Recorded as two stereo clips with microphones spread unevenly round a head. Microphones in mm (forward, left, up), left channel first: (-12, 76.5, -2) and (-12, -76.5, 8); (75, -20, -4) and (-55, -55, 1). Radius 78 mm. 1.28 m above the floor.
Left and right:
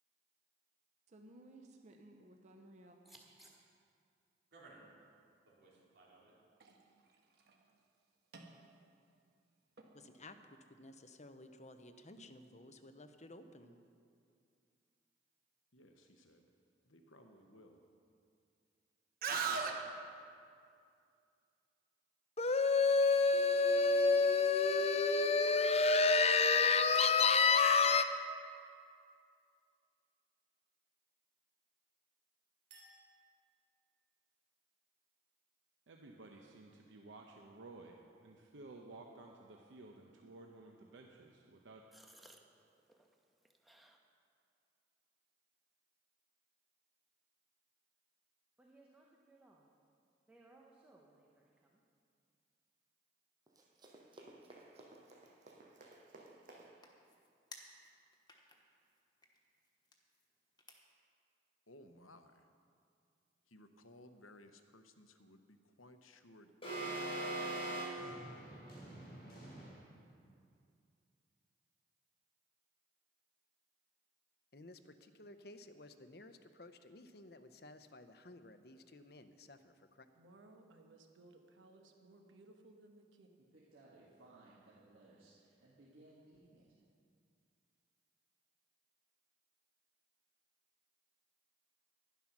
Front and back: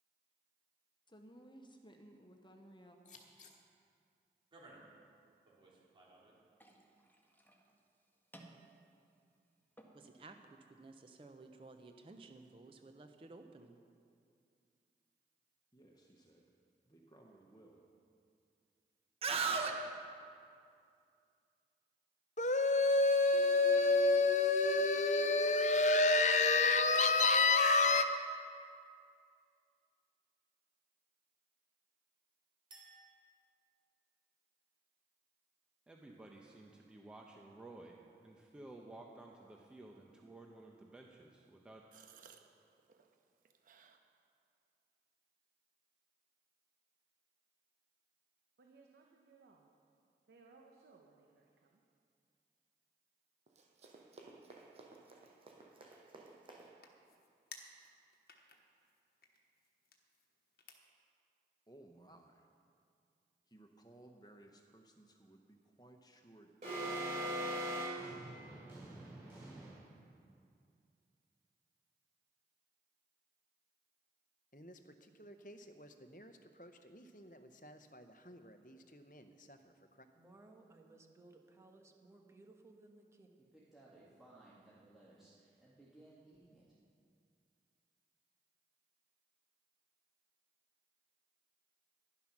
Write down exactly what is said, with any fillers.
Suddenly smitten with unreal. Governor, the voice replied out it. Was an act which would necessarily draw the attention of those who had left it open. Yes, he said. They probably will. Everybody seemed to be watching Roy, and Phil walked onto the field and toward one of the benches without... But he has not been here long. They are all so when they first come. Oh my. He recalled various persons who would be quite sure to... And in this particular case, it was the nearest approach to anything that would satisfy the hunger of these two men to suffer for crime. Tomorrow I must build a palace more beautiful than the king. He picked out a fine of the lettuce and began eating it.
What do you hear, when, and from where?
1.1 s a woman speaking: 40° right, 0.8 m
3.0 s scissors: 5° right, 1.4 m
4.5 s a man speaking: 115° right, 4 m
6.6 s a clink: 60° right, 1.4 m
9.9 s a woman speaking: 135° left, 0.7 m
15.7 s a man speaking: 85° left, 0.8 m
19.2 s a scream: 120° right, 1.6 m
22.4 s a scream: 45° left, 0.5 m
32.7 s a clink: 110° right, 4 m
35.9 s a man speaking: 80° right, 0.8 m
41.9 s a gasp: straight behind, 0.8 m
48.6 s a woman speaking: 170° right, 1.0 m
53.5 s running footsteps: 150° right, 2 m; by 56.7 s 115° right, 3 m
56.8 s a crack: 25° left, 1.1 m
61.7 s a man speaking: 85° left, 0.8 m
66.6 s an alarm: 145° left, 5 m
67.9 s an explosion: 120° left, 4.5 m
74.5 s a man speaking: 60° left, 0.6 m
80.2 s a woman speaking: 95° right, 1.3 m
83.4 s a man speaking: 75° right, 1.9 m
86.3 s a whoosh: 160° left, 4 m